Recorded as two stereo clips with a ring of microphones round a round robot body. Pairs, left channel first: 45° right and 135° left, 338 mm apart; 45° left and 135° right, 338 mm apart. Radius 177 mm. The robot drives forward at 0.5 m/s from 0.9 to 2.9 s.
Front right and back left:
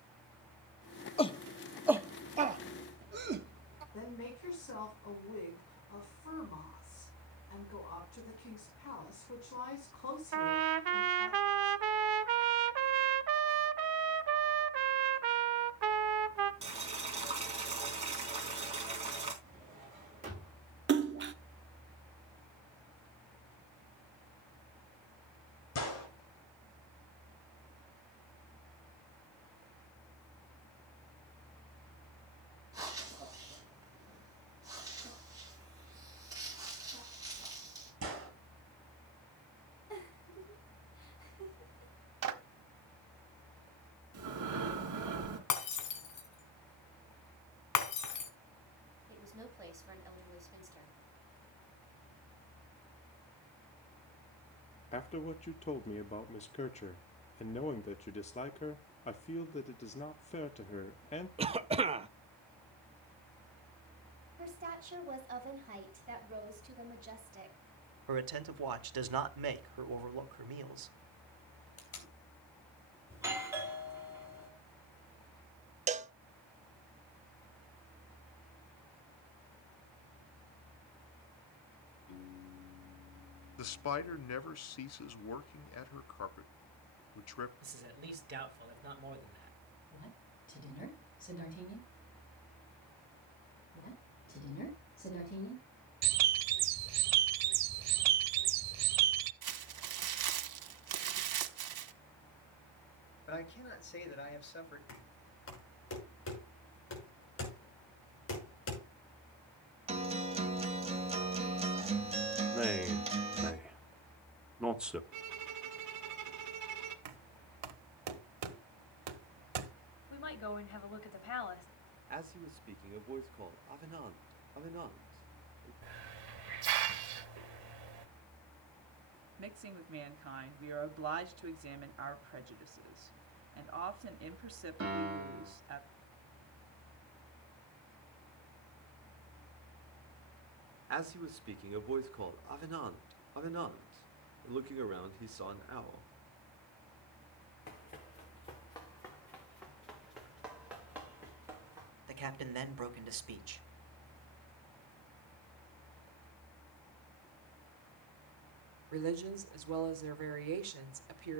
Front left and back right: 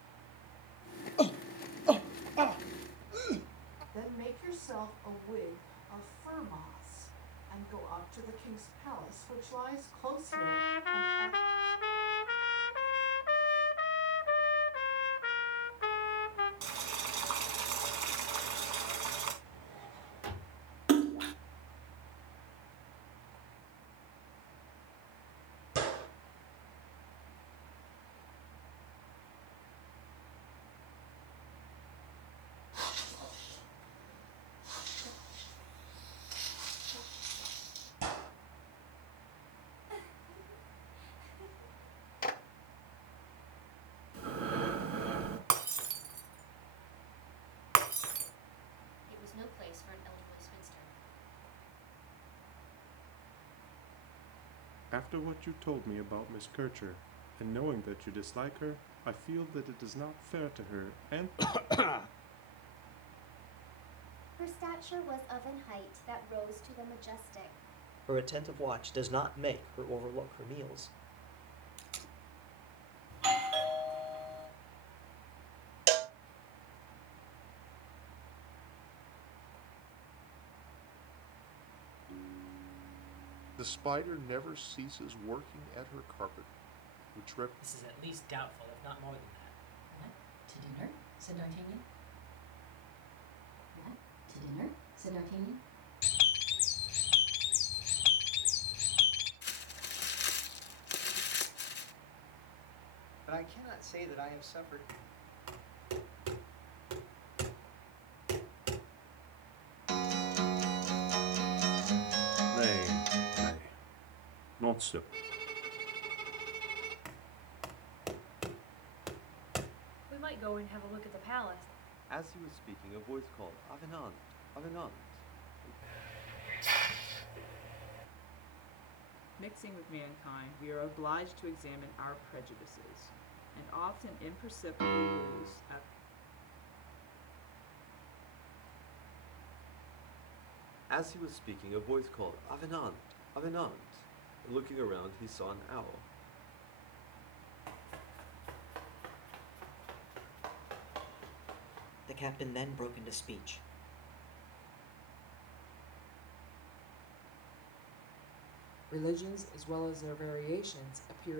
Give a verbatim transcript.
Then make yourself a wig of fir moss and go up to the king's palace, which lies close here. And no place for an elderly spinster. After what you told me about Miss Kircher, and knowing that you dislike her, I feel that it is not fair to her, and her stature was of an height that rose to the majestic. Her attentive watch does not make her overlook her meals. The spider never ceases working at her carpet, which rep- This is at least doubtful, if not more than that. What? To dinner? Said D'Artagnan. What? To dinner? Said D'Artagnan. But I cannot say that I have suffered. Not so. We might go and have a look at the palace. As he was speaking, a voice called, Avenant, Avenant. Mixing with mankind, we are obliged to examine our prejudices, and often imperceptibly lose at As he was speaking, a voice called, Avenant, Avenant. And looking around, he saw an owl. The captain then broke into speech. Religions, as well as their variations, appear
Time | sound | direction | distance
1.2 | a shout | straight ahead | 0.7 m
3.9 | a woman speaking | 100° right | 4.5 m
10.3 | a trumpet | 105° left | 0.8 m
16.6 | boiling | 155° right | 4 m
19.4 | a drawer | 160° right | 9 m
20.9 | a splash | 175° right | 0.9 m
25.8 | a gunshot | 95° right | 5.5 m
32.7 | breathing | 145° right | 6 m
38.0 | a gunshot | 170° right | 9 m
39.9 | a giggle | 125° right | 8.5 m
42.2 | a clap | 105° left | 1.5 m
44.1 | breathing | 170° left | 3.5 m
45.5 | breaking glass | 85° right | 3 m
49.1 | a woman speaking | 145° right | 5 m
54.9 | a man speaking | 110° right | 0.8 m
61.4 | a cough | 100° left | 0.8 m
64.4 | a woman speaking | 160° right | 3.5 m
68.1 | a man speaking | 150° left | 1.5 m
71.8 | tape being pulled | 95° right | 3.5 m
73.1 | a doorbell | 145° right | 3.5 m
75.9 | a cowbell | 155° right | 0.6 m
82.1 | a piano | 85° right | 4 m
83.6 | a man speaking | 65° right | 0.9 m
87.6 | a man speaking | 165° right | 3.5 m
89.9 | a woman speaking | 110° right | 8.5 m
93.7 | a woman speaking | 110° right | 5 m
96.0 | a bird | 90° left | 0.7 m
99.4 | crumpling | 105° left | 1.7 m
103.3 | a man speaking | 105° right | 3 m
104.9 | knocking | 100° right | 6 m
109.9 | a guitar | 150° right | 1.7 m
112.5 | a man speaking | 140° right | 1.1 m
115.1 | a violin | 150° left | 1.6 m
117.0 | knocking | 135° left | 1.6 m
120.1 | a woman speaking | 85° right | 2.5 m
122.1 | a man speaking | 140° left | 1.1 m
125.8 | a hiss | 155° left | 1.2 m
129.4 | a woman speaking | 95° left | 1.1 m
134.8 | a piano | 170° right | 5 m
140.9 | a man speaking | straight behind | 1.7 m
147.7 | running footsteps | 110° right | 2.5 m
152.1 | a man speaking | 115° left | 1.7 m
158.9 | a woman speaking | 120° left | 1.5 m